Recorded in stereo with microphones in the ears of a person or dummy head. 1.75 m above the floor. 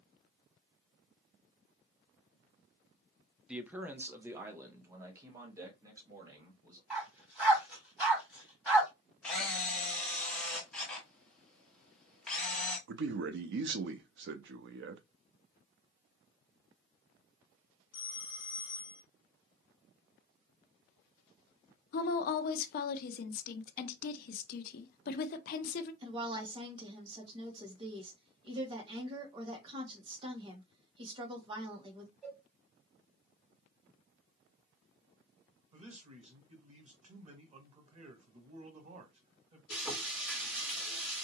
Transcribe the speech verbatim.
The appearance of the island when I came on deck next morning was... Would be ready easily, said Juliet. Homo always followed his instinct and did his duty, but with a pensive... And while I sang to him such notes as these, either that anger or that conscience stung him, he struggled violently with... For this reason, it leaves too many unprepared for the world of art.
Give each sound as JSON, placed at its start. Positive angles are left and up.
{"t": 3.5, "sound": "a man speaking", "side_deg": 0, "distance_m": 0.5}
{"t": 6.9, "sound": "a dog barking", "side_deg": 0, "distance_m": 3.0}
{"t": 9.2, "sound": "a camera shutter", "side_deg": 10, "distance_m": 1.4}
{"t": 12.9, "sound": "a man speaking", "side_deg": -70, "distance_m": 0.5}
{"t": 17.9, "sound": "a phone ringing", "side_deg": 65, "distance_m": 1.4}
{"t": 21.9, "sound": "a woman speaking", "side_deg": 60, "distance_m": 0.6}
{"t": 26.0, "sound": "a woman speaking", "side_deg": -20, "distance_m": 1.5}
{"t": 32.2, "sound": "a cowbell", "side_deg": -5, "distance_m": 3.0}
{"t": 35.7, "sound": "a man speaking", "side_deg": -40, "distance_m": 1.0}
{"t": 39.7, "sound": "frying", "side_deg": 0, "distance_m": 3.0}